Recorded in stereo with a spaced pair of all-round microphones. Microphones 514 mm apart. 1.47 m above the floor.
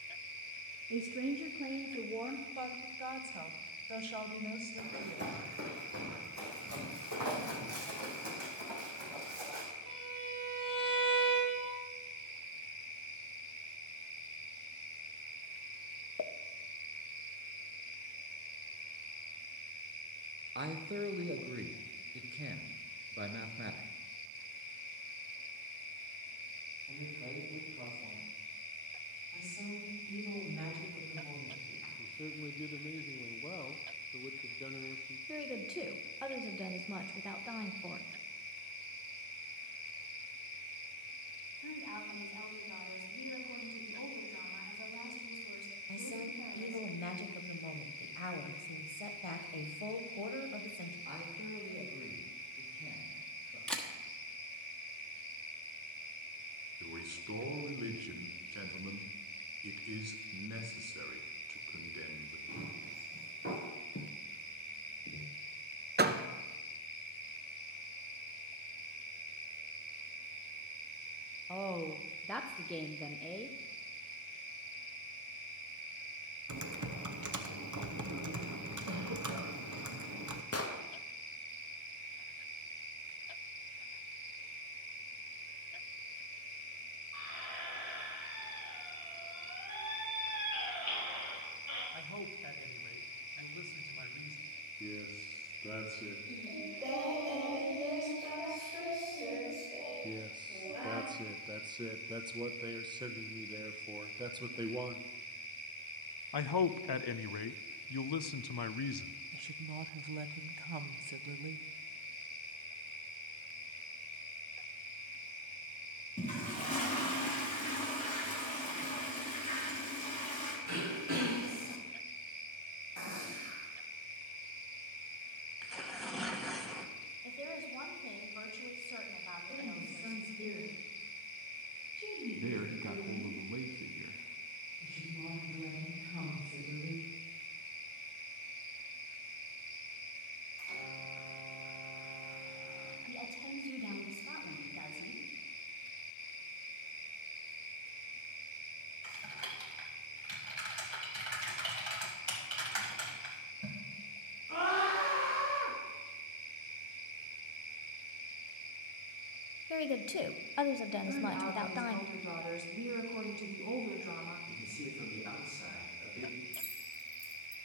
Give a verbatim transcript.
A stranger claims for warmth, but with God's help, there shall be no sleep here. I thoroughly agree. It can, by mathematics. And we play with puzzle. By some evil magic of the moment. You certainly did amazingly well, for which the generation... Very good, too. Others have done as much without dying for it. Turned out on his elder daughters, here according to the older drama, as a last resource... By some evil magic of the moment, the hour seems set back a full quarter of a century. I thoroughly agree. It can. To restore religion, gentlemen, it is necessary to condemn the group. Oh, that's the game then, eh? That's it. Yes, that's it, that's it. That's what they are sending you there for. That's what they want. I hope, at any rate, you'll listen to my reason. I should not have let him come, said Lily. Very good, too. Others have done as much without dying. Older daughters, here according to the older drama. You can see it from the outside. A big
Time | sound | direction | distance
0.9 | a woman speaking | 35° right (ahead or behind) | 0.5 m
2.5 | a woman speaking | 65° right (ahead or behind) | 1.2 m
4.8 | running footsteps | 15° right (ahead or behind) | 4 m
9.8 | a violin | 40° right (ahead or behind) | 6.5 m
16.2 | a pop | 45° left (ahead or behind) | 0.5 m
20.6 | a man speaking | 20° right (ahead or behind) | 0.8 m
26.9 | a man speaking | 10° right (ahead or behind) | 4 m
29.3 | a woman speaking | 60° right (ahead or behind) | 4.5 m
32.0 | a man speaking | 10° left (ahead or behind) | 0.5 m
35.3 | a woman speaking | centre (ahead or behind) | 0.8 m
41.6 | a woman speaking | 45° left (ahead or behind) | 2.5 m
45.9 | a woman speaking | 75° left (ahead or behind) | 1.4 m
51.0 | a man speaking | 15° right (ahead or behind) | 3 m
53.7 | a camera shutter | centre (ahead or behind) | 1.4 m
56.8 | a man speaking | 30° right (ahead or behind) | 1.2 m
62.5 | running footsteps | 20° right (ahead or behind) | 7 m
64.0 | footsteps | 25° left (ahead or behind) | 1.6 m
66.0 | a door slam | 20° right (ahead or behind) | 0.6 m
71.5 | a woman speaking | 5° left (ahead or behind) | 0.6 m
76.5 | typing on a keyboard | 35° right (ahead or behind) | 0.8 m
80.5 | an explosion | 30° left (ahead or behind) | 0.8 m
87.1 | a squeak | 30° right (ahead or behind) | 4 m
91.9 | a man speaking | 60° left (ahead or behind) | 1.2 m
94.8 | a man speaking | centre (ahead or behind) | 1.3 m
96.3 | singing | 5° right (ahead or behind) | 3.5 m
100.0 | a man speaking | 10° right (ahead or behind) | 0.8 m
106.3 | a man speaking | 50° left (ahead or behind) | 0.5 m
109.3 | a woman speaking | 60° right (ahead or behind) | 0.6 m
116.2 | a toilet flushing | 15° left (ahead or behind) | 2.5 m
120.7 | throat clearing | 50° right (ahead or behind) | 1.7 m
123.0 | a gunshot | 45° right (ahead or behind) | 2 m
125.6 | tearing paper | centre (ahead or behind) | 1.1 m
127.2 | a woman speaking | 85° left | 1.9 m
129.5 | a woman speaking | 10° right (ahead or behind) | 5.5 m
132.3 | a man speaking | 40° right (ahead or behind) | 0.6 m
134.8 | a woman speaking | 20° right (ahead or behind) | 4 m
140.6 | a microwave | 60° right (ahead or behind) | 4.5 m
143.1 | a woman speaking | 70° left (ahead or behind) | 2 m
149.0 | typing on a keyboard | 60° right (ahead or behind) | 1.9 m
154.5 | a scream | 25° right (ahead or behind) | 2.5 m
159.7 | a woman speaking | 60° left (ahead or behind) | 0.6 m
161.1 | a woman speaking | 35° right (ahead or behind) | 1.9 m
164.5 | a man speaking | 25° right (ahead or behind) | 6 m
166.5 | keys jangling | 30° right (ahead or behind) | 1.9 m